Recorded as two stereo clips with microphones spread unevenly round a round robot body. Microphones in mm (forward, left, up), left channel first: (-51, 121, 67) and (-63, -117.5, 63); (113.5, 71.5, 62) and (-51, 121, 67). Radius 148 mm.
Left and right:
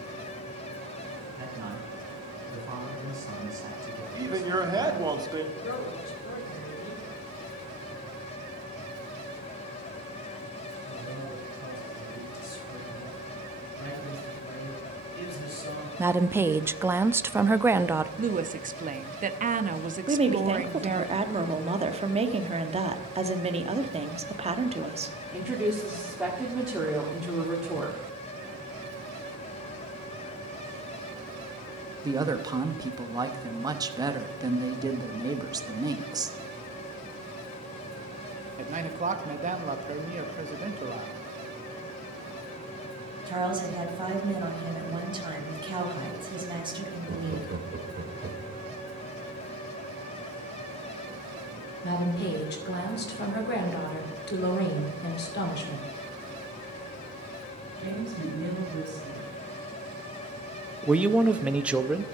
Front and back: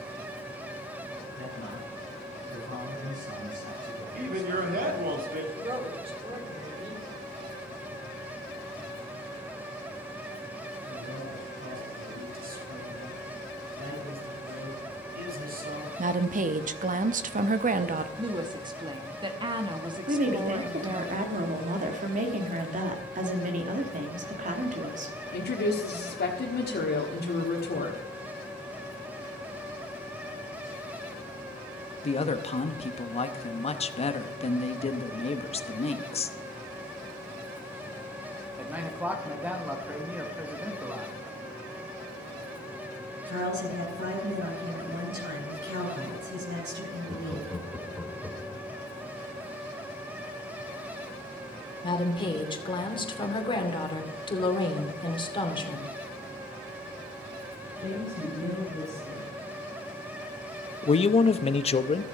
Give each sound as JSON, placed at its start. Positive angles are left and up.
{"t": 1.4, "sound": "a man speaking", "azimuth_deg": -170, "distance_m": 5.5}
{"t": 4.1, "sound": "a man speaking", "azimuth_deg": -165, "distance_m": 1.8}
{"t": 5.5, "sound": "a woman speaking", "azimuth_deg": 110, "distance_m": 2.5}
{"t": 10.9, "sound": "a man speaking", "azimuth_deg": 140, "distance_m": 6.0}
{"t": 16.0, "sound": "a woman speaking", "azimuth_deg": -170, "distance_m": 0.7}
{"t": 18.2, "sound": "a woman speaking", "azimuth_deg": -140, "distance_m": 0.8}
{"t": 20.1, "sound": "a woman speaking", "azimuth_deg": -155, "distance_m": 1.3}
{"t": 25.3, "sound": "a woman speaking", "azimuth_deg": -5, "distance_m": 1.6}
{"t": 32.0, "sound": "a woman speaking", "azimuth_deg": -30, "distance_m": 0.9}
{"t": 38.6, "sound": "a man speaking", "azimuth_deg": -120, "distance_m": 1.2}
{"t": 43.3, "sound": "a woman speaking", "azimuth_deg": -160, "distance_m": 4.5}
{"t": 47.1, "sound": "laughter", "azimuth_deg": -105, "distance_m": 1.3}
{"t": 51.8, "sound": "a woman speaking", "azimuth_deg": 40, "distance_m": 2.5}
{"t": 57.8, "sound": "a woman speaking", "azimuth_deg": -140, "distance_m": 4.5}
{"t": 60.8, "sound": "a man speaking", "azimuth_deg": -10, "distance_m": 0.7}